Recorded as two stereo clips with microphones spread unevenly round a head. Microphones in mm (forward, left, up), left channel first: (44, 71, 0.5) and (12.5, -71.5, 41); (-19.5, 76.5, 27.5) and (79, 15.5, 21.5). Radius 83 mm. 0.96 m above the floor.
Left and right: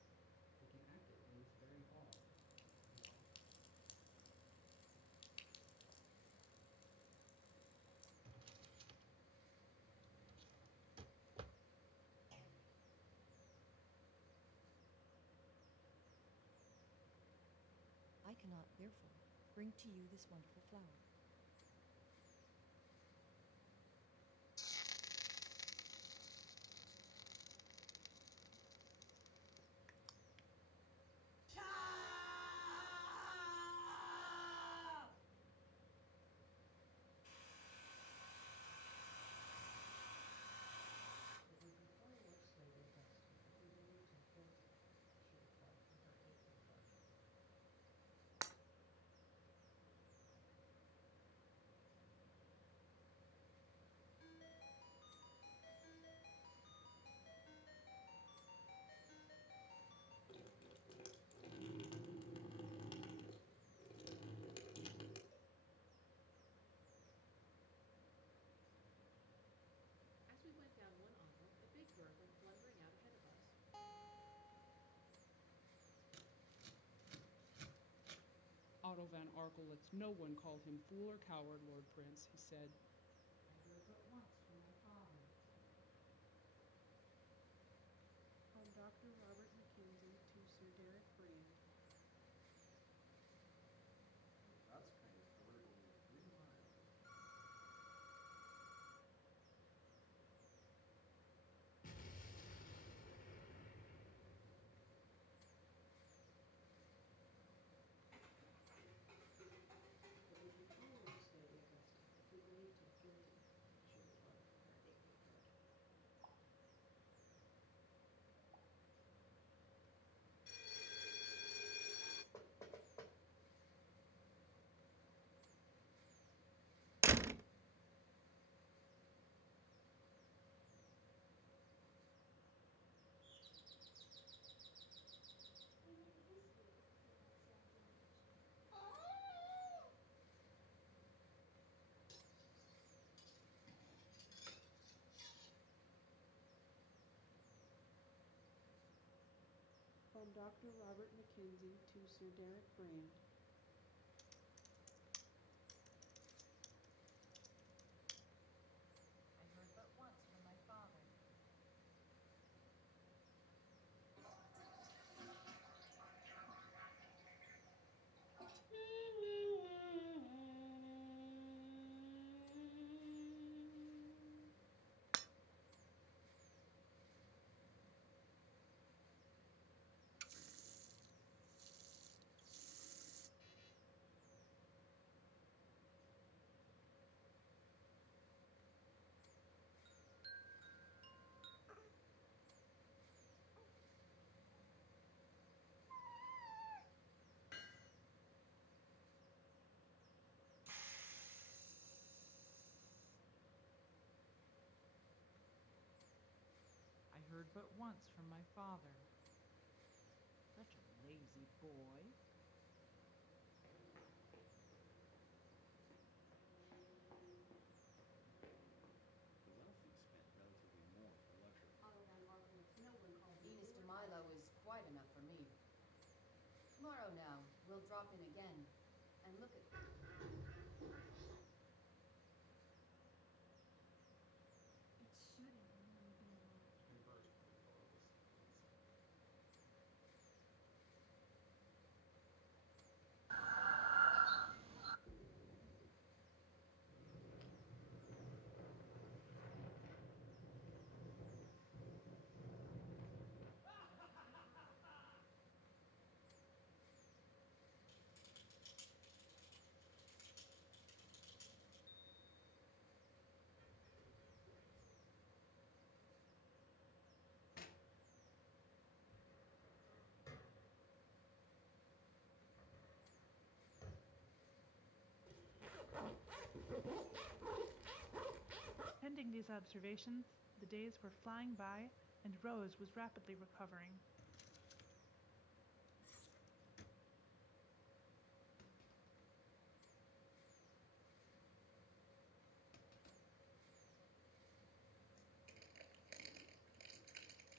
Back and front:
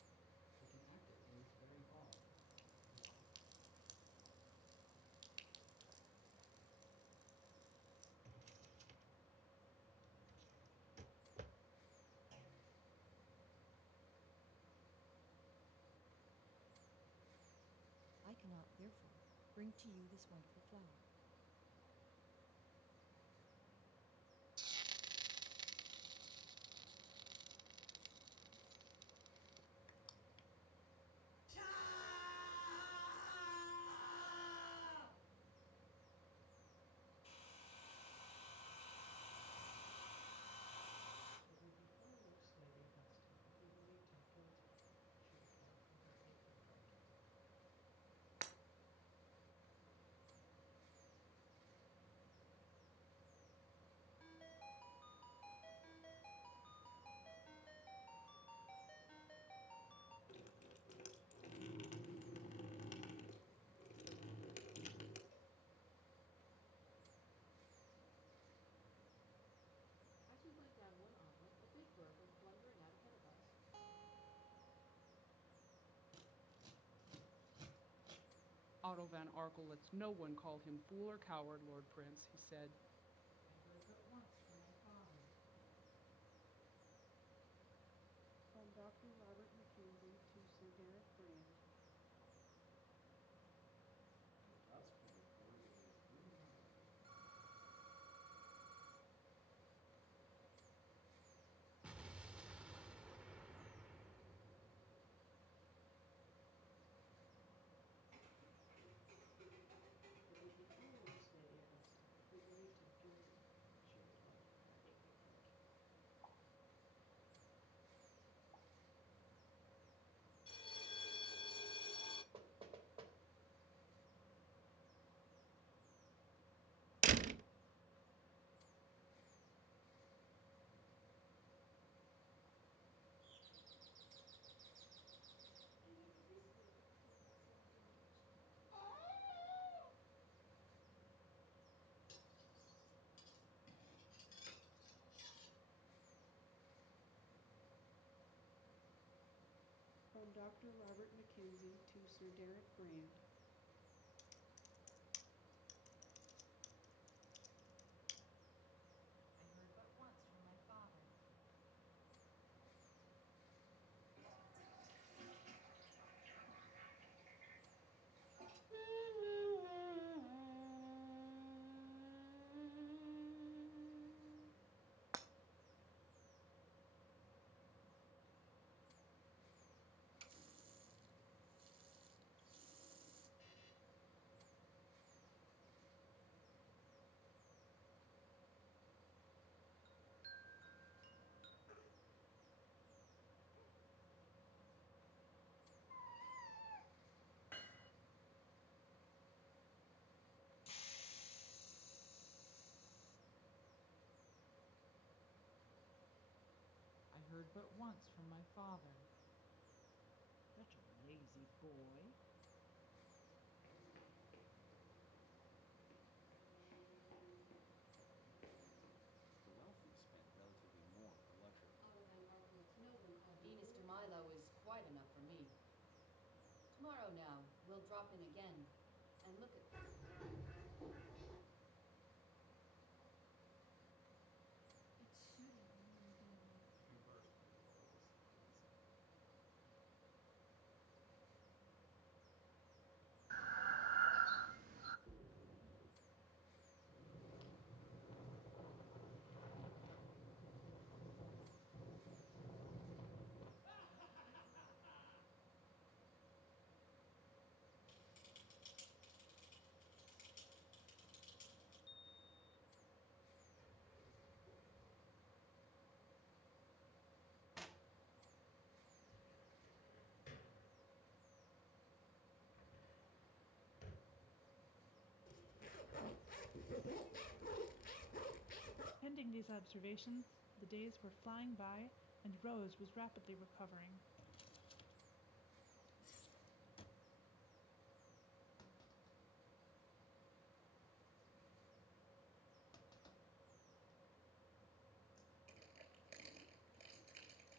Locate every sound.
0.6 s a man speaking: 125° left, 4 m
2.1 s dripping: 20° left, 2 m
8.2 s a drawer: 70° right, 0.8 m
12.3 s a clunk: 60° right, 6 m
18.2 s a woman speaking: 60° right, 0.7 m
24.6 s frying: 15° left, 0.6 m
29.9 s crushing: 150° left, 1.1 m
31.5 s a scream: 165° left, 8 m
37.2 s a hair dryer: 120° left, 7 m
41.5 s a woman speaking: 150° left, 6.5 m
48.4 s breaking glass: 55° right, 0.8 m
54.2 s a ringtone: 70° left, 2.5 m
60.3 s dripping: 135° left, 2 m
65.3 s a cowbell: 150° left, 4.5 m
70.3 s a woman speaking: 145° right, 2.5 m
73.7 s a guitar: 10° right, 1.6 m
76.1 s scissors: 100° right, 2.5 m
78.8 s a woman speaking: 45° left, 0.8 m
83.5 s a woman speaking: 140° left, 8.5 m
88.5 s a woman speaking: 115° right, 2 m
94.4 s a man speaking: straight ahead, 6.5 m
97.0 s a phone ringing: 10° left, 4 m
101.8 s an explosion: 50° left, 2.5 m
108.1 s footsteps: 15° right, 4.5 m; by 111.3 s 45° right, 6 m
110.3 s a woman speaking: 130° left, 9.5 m
116.2 s a pop: 155° right, 1.9 m
120.5 s a bell: 115° left, 0.8 m
122.3 s knocking: 5° left, 3.5 m
127.0 s a door slam: 30° right, 0.6 m
133.2 s a doorbell: 45° right, 5.5 m
135.8 s a woman speaking: 150° left, 7 m
138.7 s a scream: 135° left, 3 m
142.1 s cutlery clinking: 145° left, 8 m
144.5 s hammering: straight behind, 2.5 m
150.1 s a woman speaking: 140° left, 2.0 m
154.2 s typing on a keyboard: 155° left, 1.1 m
159.4 s a woman speaking: 30° right, 6 m
164.2 s a toilet flushing: 35° right, 3 m
168.7 s singing: 35° left, 3.5 m
175.1 s breaking glass: 105° right, 0.5 m
180.2 s a running tap: 90° right, 0.6 m
183.4 s a buzzer: 135° left, 9.5 m
189.8 s a chime: 60° right, 1.7 m
191.7 s a baby crying: 170° left, 2.5 m
197.5 s hammering: 75° left, 2.5 m
200.7 s a hiss: 170° left, 1.0 m
207.1 s a woman speaking: 140° left, 0.9 m
210.6 s a woman speaking: 165° left, 1.3 m
213.6 s footsteps: 155° left, 7.5 m; by 219.0 s 150° left, 4.5 m
219.4 s a man speaking: 110° left, 2.5 m
221.8 s a woman speaking: 150° left, 7.5 m
223.3 s a woman speaking: 10° left, 4 m
229.7 s a bird: 125° right, 3 m
235.0 s a woman speaking: 170° left, 8.5 m
236.8 s a man speaking: 50° right, 5 m
243.3 s breathing: 50° right, 0.6 m
245.1 s a splash: 5° left, 3 m
246.9 s snoring: 110° left, 5 m
253.6 s laughter: 150° left, 7.5 m
257.9 s typing on a keyboard: 150° left, 8.5 m
261.9 s a chime: 120° left, 1.2 m
263.6 s a bird: 115° right, 3 m
267.6 s knocking: 55° left, 1.3 m
269.1 s a cupboard door: 155° left, 1.5 m
275.3 s a zipper: straight behind, 1.4 m
279.0 s a woman speaking: 160° left, 0.8 m
284.2 s a drawer: 110° left, 1.0 m
286.0 s cutlery clinking: 160° left, 1.4 m
288.6 s a clunk: 95° left, 2.0 m
295.5 s crushing: 80° right, 4 m